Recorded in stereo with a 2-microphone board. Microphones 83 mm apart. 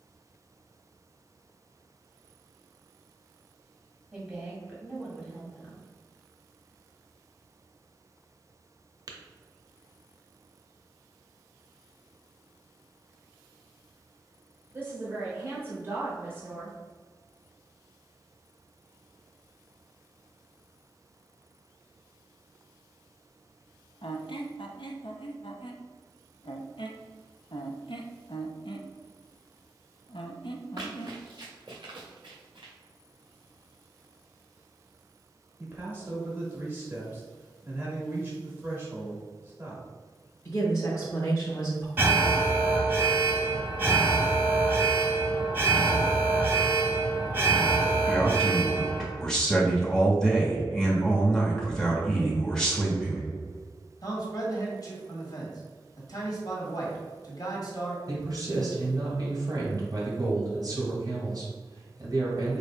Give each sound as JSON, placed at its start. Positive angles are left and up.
{"t": 4.1, "sound": "a woman speaking", "side_deg": -15, "distance_m": 1.8}
{"t": 9.1, "sound": "tapping", "side_deg": -50, "distance_m": 0.8}
{"t": 14.7, "sound": "a woman speaking", "side_deg": -25, "distance_m": 1.1}
{"t": 24.0, "sound": "a squeak", "side_deg": 85, "distance_m": 0.5}
{"t": 30.8, "sound": "running footsteps", "side_deg": -45, "distance_m": 1.6}
{"t": 35.6, "sound": "a man speaking", "side_deg": -20, "distance_m": 1.4}
{"t": 40.5, "sound": "a woman speaking", "side_deg": 35, "distance_m": 1.0}
{"t": 42.0, "sound": "an alarm", "side_deg": -25, "distance_m": 1.1}
{"t": 48.1, "sound": "a man speaking", "side_deg": 5, "distance_m": 1.1}
{"t": 54.0, "sound": "a man speaking", "side_deg": 50, "distance_m": 1.6}
{"t": 58.1, "sound": "a man speaking", "side_deg": -50, "distance_m": 1.6}